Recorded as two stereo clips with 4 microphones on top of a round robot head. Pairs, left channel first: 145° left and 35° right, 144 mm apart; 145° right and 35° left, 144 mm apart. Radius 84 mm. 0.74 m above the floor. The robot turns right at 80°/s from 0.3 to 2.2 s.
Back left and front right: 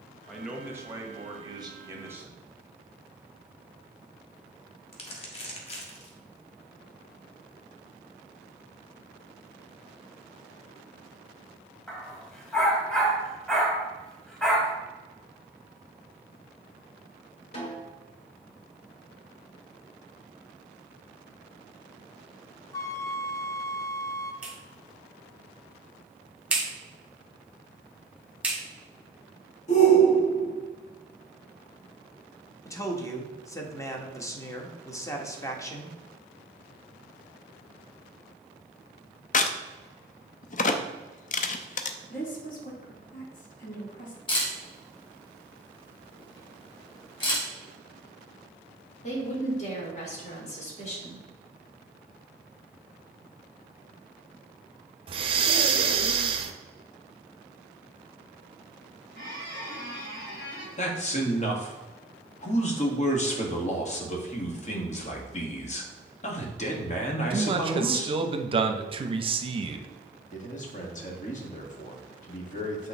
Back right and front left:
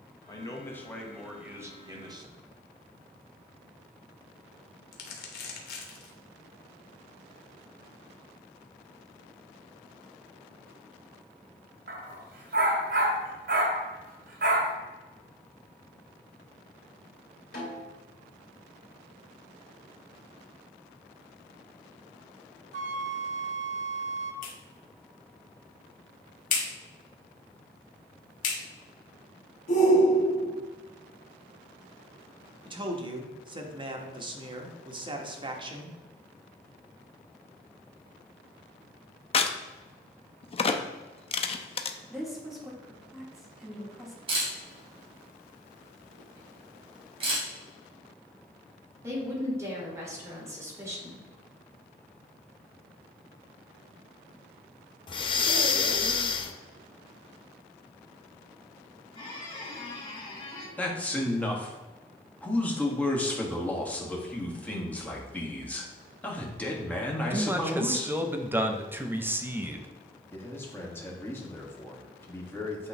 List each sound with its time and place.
0.3 s a man speaking: 125° right, 1.2 m; by 2.4 s 30° left, 1.2 m
4.9 s crumpling: 165° right, 1.2 m
11.9 s a dog barking: 60° left, 1.2 m
17.5 s a snare drum: 170° right, 3 m
22.7 s a flute: 75° left, 0.5 m
24.4 s a clap: 115° right, 1.6 m
29.7 s a shout: 175° right, 2.5 m
32.6 s a man speaking: 80° left, 1.1 m
39.3 s a crack: 170° left, 0.6 m
42.1 s a woman speaking: 120° left, 2.0 m
44.3 s a camera shutter: 90° left, 2.5 m
49.0 s a woman speaking: 105° left, 2.5 m
55.1 s breathing: 90° right, 0.6 m
59.1 s a squeak: 160° left, 2.5 m
60.8 s a man speaking: 135° left, 1.5 m
67.3 s a man speaking: 35° right, 0.7 m
70.3 s a man speaking: 140° left, 1.6 m